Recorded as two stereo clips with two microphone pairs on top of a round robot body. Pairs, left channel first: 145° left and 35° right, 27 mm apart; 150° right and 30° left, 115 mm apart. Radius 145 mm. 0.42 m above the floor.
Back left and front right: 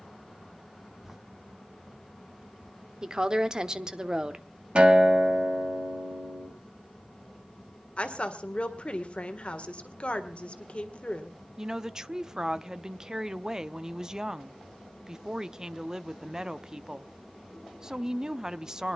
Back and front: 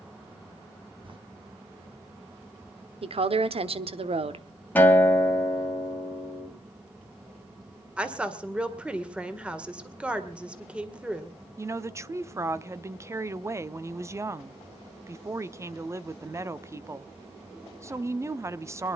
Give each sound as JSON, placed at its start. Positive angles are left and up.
{"t": 1.1, "sound": "writing", "azimuth_deg": 35, "distance_m": 1.9}
{"t": 3.0, "sound": "a woman speaking", "azimuth_deg": 20, "distance_m": 1.2}
{"t": 4.8, "sound": "a guitar", "azimuth_deg": -75, "distance_m": 3.0}
{"t": 8.0, "sound": "a woman speaking", "azimuth_deg": 110, "distance_m": 2.0}
{"t": 11.6, "sound": "a woman speaking", "azimuth_deg": -15, "distance_m": 0.8}